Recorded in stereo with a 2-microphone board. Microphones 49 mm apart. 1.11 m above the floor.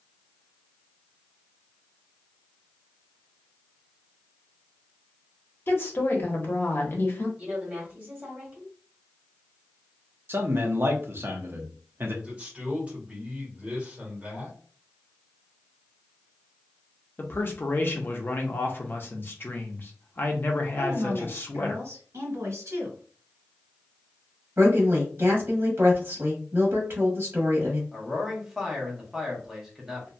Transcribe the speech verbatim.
His story got abroad and he found You know the Matthewses, I reckon? Some men liked the sound of it, and Is it still to be this and that? The perspiration was running off from us in streams. I had never had And such a women, sweater. girls, and boys too. Brokenly, gaspingly, breathlessly, Milburn told the story of his A roaring fire in the fireplace could not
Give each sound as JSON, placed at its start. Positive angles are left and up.
{"t": 5.7, "sound": "a woman speaking", "side_deg": 45, "distance_m": 0.9}
{"t": 7.4, "sound": "a woman speaking", "side_deg": -25, "distance_m": 1.7}
{"t": 10.3, "sound": "a man speaking", "side_deg": -45, "distance_m": 0.8}
{"t": 12.2, "sound": "a man speaking", "side_deg": -25, "distance_m": 1.6}
{"t": 17.2, "sound": "a man speaking", "side_deg": 45, "distance_m": 0.7}
{"t": 20.8, "sound": "a woman speaking", "side_deg": -80, "distance_m": 1.5}
{"t": 24.6, "sound": "a woman speaking", "side_deg": -55, "distance_m": 1.0}
{"t": 27.9, "sound": "a man speaking", "side_deg": -5, "distance_m": 1.1}